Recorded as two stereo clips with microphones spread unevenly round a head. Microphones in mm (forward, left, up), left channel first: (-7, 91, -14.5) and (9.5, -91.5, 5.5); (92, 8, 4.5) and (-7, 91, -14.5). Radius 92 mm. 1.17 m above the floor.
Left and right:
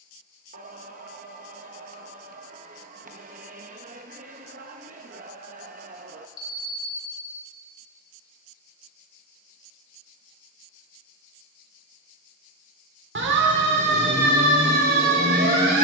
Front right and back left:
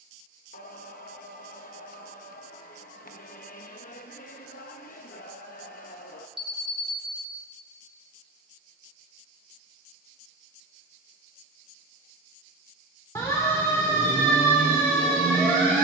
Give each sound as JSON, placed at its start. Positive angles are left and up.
{"t": 0.5, "sound": "singing", "azimuth_deg": -40, "distance_m": 1.1}
{"t": 6.4, "sound": "an alarm", "azimuth_deg": 55, "distance_m": 3.5}
{"t": 13.2, "sound": "a siren", "azimuth_deg": -115, "distance_m": 2.5}